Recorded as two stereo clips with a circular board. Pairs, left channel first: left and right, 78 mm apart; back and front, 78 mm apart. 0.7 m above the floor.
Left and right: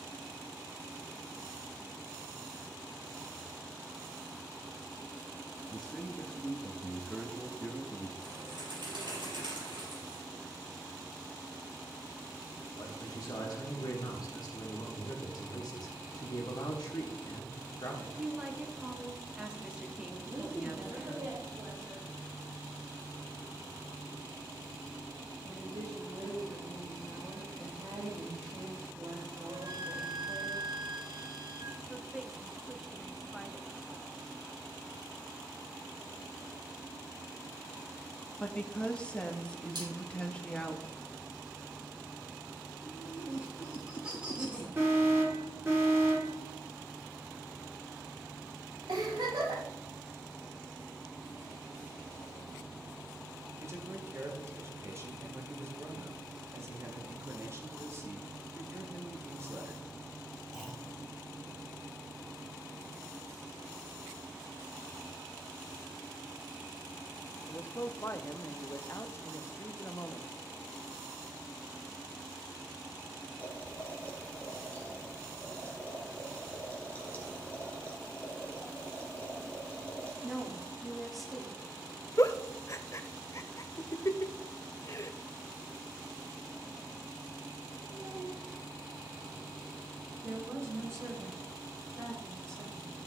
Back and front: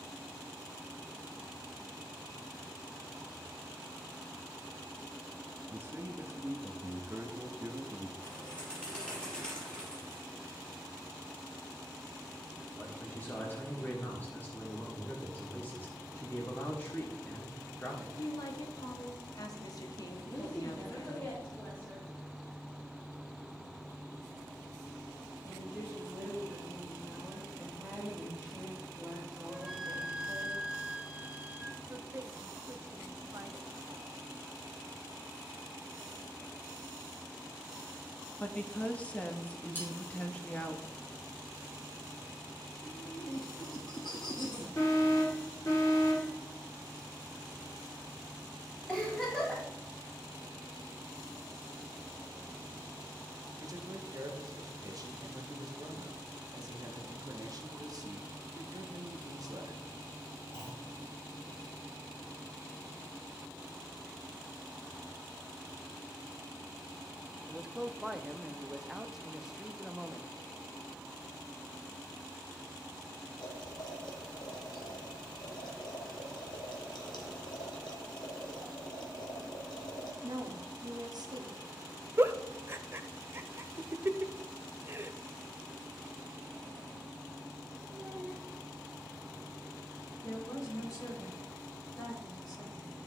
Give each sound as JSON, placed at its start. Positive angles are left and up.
{"t": 5.7, "sound": "a man speaking", "azimuth_deg": 15, "distance_m": 0.9}
{"t": 8.2, "sound": "a bird", "azimuth_deg": -105, "distance_m": 4.0}
{"t": 12.8, "sound": "a man speaking", "azimuth_deg": 115, "distance_m": 1.6}
{"t": 18.2, "sound": "a woman speaking", "azimuth_deg": -165, "distance_m": 1.4}
{"t": 20.2, "sound": "a woman speaking", "azimuth_deg": -125, "distance_m": 1.9}
{"t": 25.4, "sound": "a woman speaking", "azimuth_deg": -95, "distance_m": 3.5}
{"t": 29.5, "sound": "a flute", "azimuth_deg": -80, "distance_m": 0.7}
{"t": 31.9, "sound": "a woman speaking", "azimuth_deg": 0, "distance_m": 0.8}
{"t": 38.4, "sound": "a woman speaking", "azimuth_deg": 145, "distance_m": 1.0}
{"t": 39.8, "sound": "cutlery clinking", "azimuth_deg": -115, "distance_m": 4.0}
{"t": 42.8, "sound": "laughter", "azimuth_deg": -165, "distance_m": 3.0}
{"t": 44.8, "sound": "an alarm", "azimuth_deg": -140, "distance_m": 3.0}
{"t": 48.9, "sound": "a giggle", "azimuth_deg": -100, "distance_m": 4.5}
{"t": 53.6, "sound": "a man speaking", "azimuth_deg": -35, "distance_m": 1.7}
{"t": 60.5, "sound": "a clunk", "azimuth_deg": -170, "distance_m": 3.5}
{"t": 67.5, "sound": "a man speaking", "azimuth_deg": 80, "distance_m": 0.6}
{"t": 73.4, "sound": "boiling", "azimuth_deg": 160, "distance_m": 1.5}
{"t": 80.2, "sound": "a woman speaking", "azimuth_deg": 0, "distance_m": 1.6}
{"t": 82.2, "sound": "a giggle", "azimuth_deg": 50, "distance_m": 0.6}
{"t": 87.9, "sound": "a child speaking", "azimuth_deg": -90, "distance_m": 1.4}
{"t": 90.2, "sound": "a woman speaking", "azimuth_deg": -140, "distance_m": 3.0}